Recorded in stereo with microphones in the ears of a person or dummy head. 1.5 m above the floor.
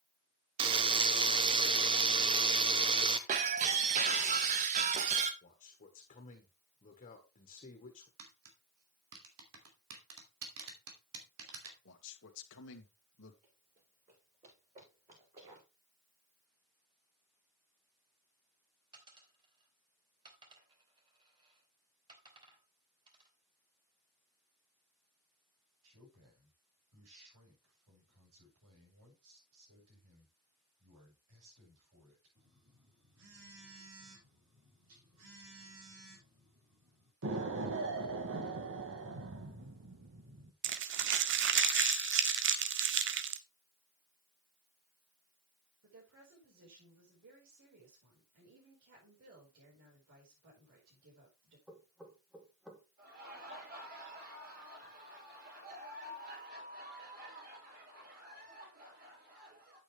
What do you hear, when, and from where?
0.6 s a buzzer: 30° right (ahead or behind), 1.0 m
3.3 s breaking glass: 40° right (ahead or behind), 1.0 m
5.4 s a man speaking: 40° left (ahead or behind), 1.6 m
8.2 s tapping: 75° right (ahead or behind), 3 m
11.8 s a man speaking: 65° left (ahead or behind), 2.0 m
13.4 s running footsteps: 45° right (ahead or behind), 6 m; by 15.7 s 35° right (ahead or behind), 6.5 m
18.9 s a dropped coin: 25° right (ahead or behind), 3 m
25.8 s a man speaking: 80° right, 7 m
32.4 s a phone buzzing: 85° right, 6 m
37.2 s an explosion: 60° right (ahead or behind), 1.5 m
40.6 s crumpling: 55° right (ahead or behind), 0.7 m
45.8 s a woman speaking: 75° right (ahead or behind), 5 m
51.7 s knocking: 5° right (ahead or behind), 1.4 m
53.0 s laughter: 55° right (ahead or behind), 5 m